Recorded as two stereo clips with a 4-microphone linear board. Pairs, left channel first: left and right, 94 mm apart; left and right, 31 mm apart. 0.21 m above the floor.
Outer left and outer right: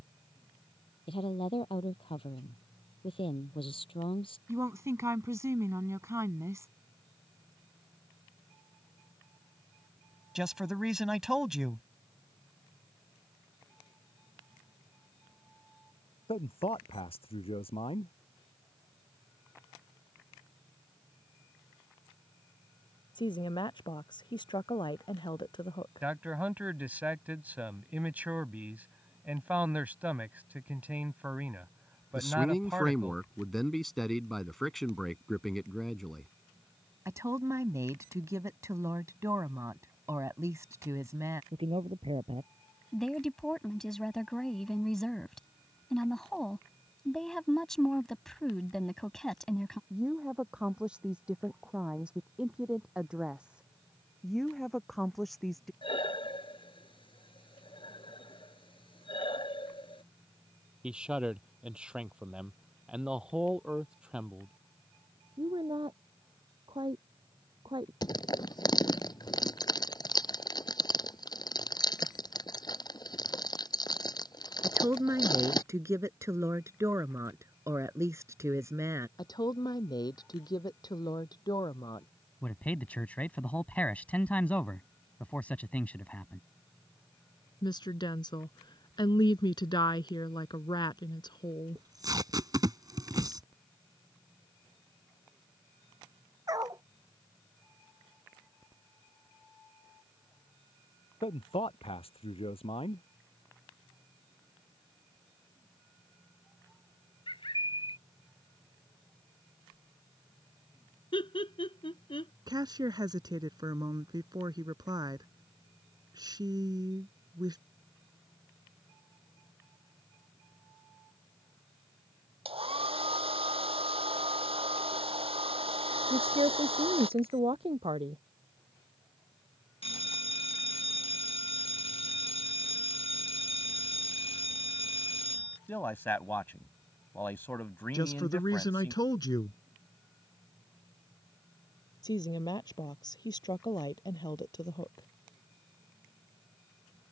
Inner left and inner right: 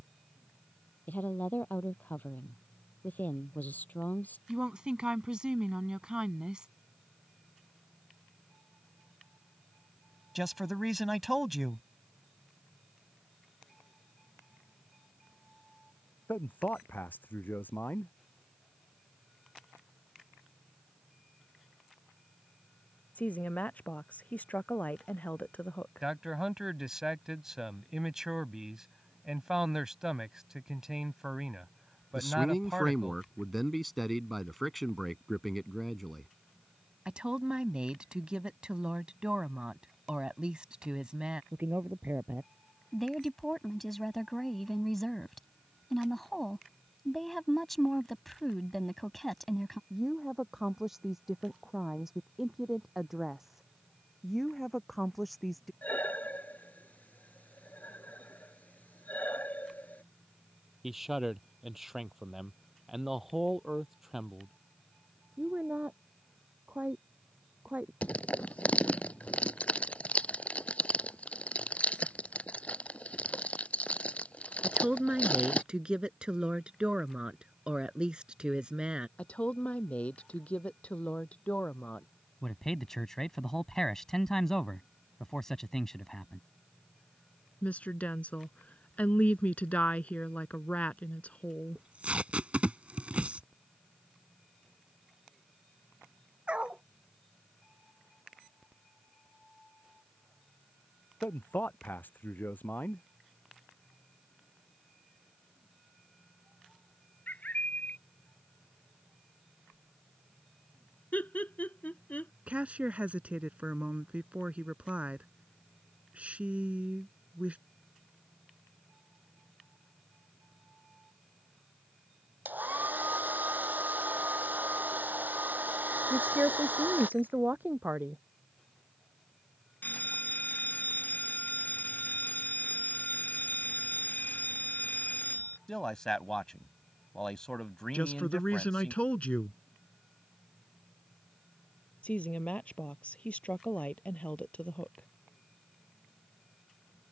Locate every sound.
1.1 s a woman speaking: 70° left (ahead or behind)
4.5 s a woman speaking: 30° right (ahead or behind)
10.3 s a man speaking: 5° right (ahead or behind)
16.3 s a man speaking: 80° left
23.1 s a woman speaking: 55° left (ahead or behind)
26.0 s a man speaking: 15° right (ahead or behind)
32.1 s a man speaking: 5° left (ahead or behind)
37.0 s a woman speaking: 30° right (ahead or behind)
41.5 s a man speaking: 75° right (ahead or behind)
42.9 s a woman speaking: 5° left (ahead or behind)
49.9 s a woman speaking: 10° right (ahead or behind)
54.2 s a woman speaking: centre (ahead or behind)
55.8 s breathing: 65° left (ahead or behind)
60.8 s a man speaking: 10° right (ahead or behind)
65.4 s a woman speaking: 55° right (ahead or behind)
68.0 s crushing: 45° left (ahead or behind)
74.6 s a woman speaking: 30° right (ahead or behind)
79.2 s a woman speaking: 45° left (ahead or behind)
82.4 s a man speaking: 15° left (ahead or behind)
87.6 s a woman speaking: 50° left (ahead or behind)
91.8 s tape being pulled: 45° right (ahead or behind)
96.5 s a dog barking: 40° right (ahead or behind)
101.2 s a man speaking: 80° left
107.3 s a bird: 60° left (ahead or behind)
111.1 s laughter: 65° left (ahead or behind)
112.5 s a woman speaking: 45° right (ahead or behind)
122.5 s a hair dryer: 85° right
126.1 s a woman speaking: 85° right
129.8 s a bell: 80° left
135.7 s a man speaking: 20° left (ahead or behind)
137.9 s a man speaking: 45° left (ahead or behind)
142.0 s a woman speaking: 45° left (ahead or behind)